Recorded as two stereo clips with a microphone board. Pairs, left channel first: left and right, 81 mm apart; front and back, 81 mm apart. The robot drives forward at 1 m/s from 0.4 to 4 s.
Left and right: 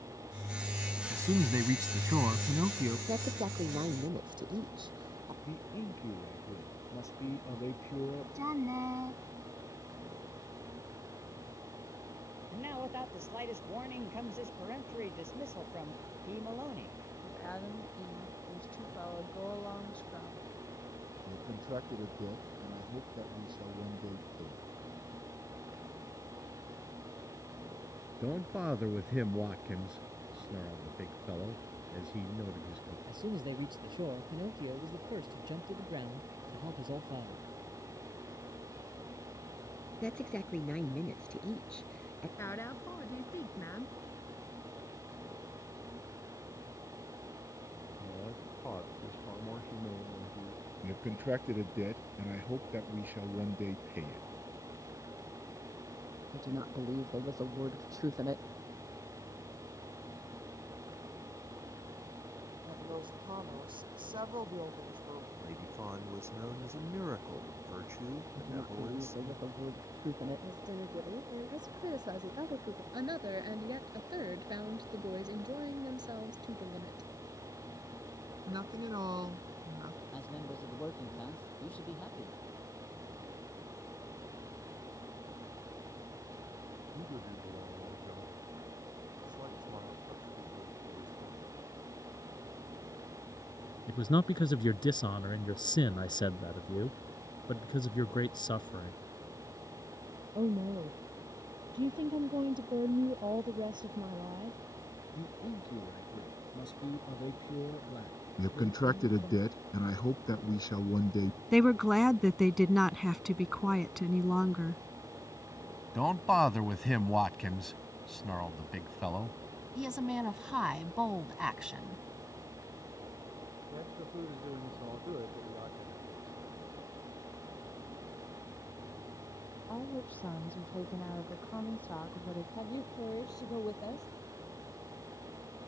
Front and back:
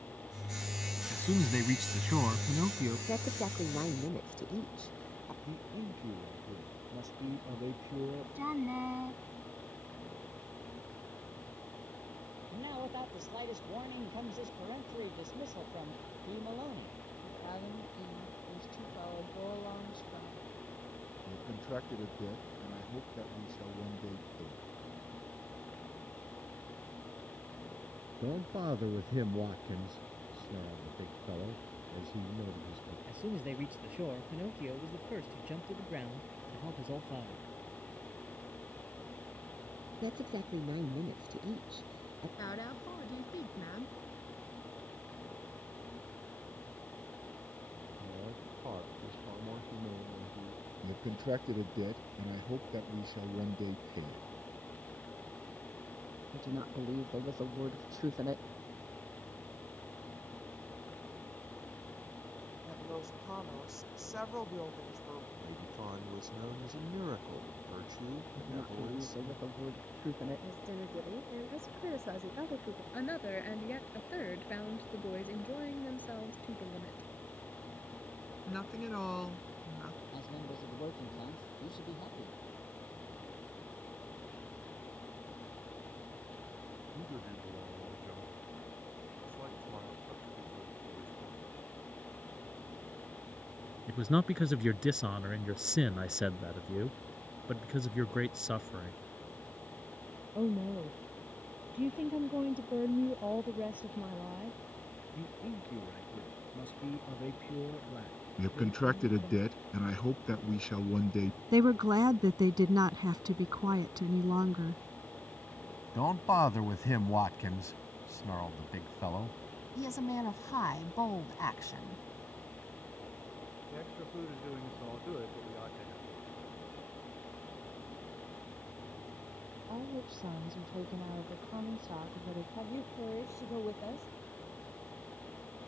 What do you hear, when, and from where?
1.1 s a man speaking: 50° right; by 3.0 s 140° right
3.1 s a woman speaking: 70° right; by 5.3 s 75° right
5.4 s a man speaking: 140° left
8.3 s a woman speaking: 115° right
12.5 s a man speaking: 150° right
17.2 s a woman speaking: 15° left
21.3 s a man speaking: 75° right
28.2 s a man speaking: 170° right
33.1 s a man speaking: 105° right
40.0 s a woman speaking: 170° left
42.4 s a woman speaking: 35° left
48.0 s a man speaking: 155° left
50.8 s a man speaking: 155° right
56.3 s a woman speaking: 135° right
62.7 s a woman speaking: 90° right
65.4 s a man speaking: 145° right
68.3 s a woman speaking: 110° right
70.4 s a woman speaking: 120° right
72.9 s a woman speaking: 65° right
78.5 s a woman speaking: 85° right
80.1 s a man speaking: 15° left
86.9 s a man speaking: 110° right
93.9 s a man speaking: 100° left
100.3 s a woman speaking: 105° right
105.1 s a man speaking: 75° left
108.4 s a man speaking: 80° left
111.5 s a woman speaking: 175° right
116.0 s a man speaking: 5° left
119.8 s a woman speaking: 15° right
123.7 s a man speaking: 80° right
129.7 s a woman speaking: 160° left
132.6 s a woman speaking: 55° left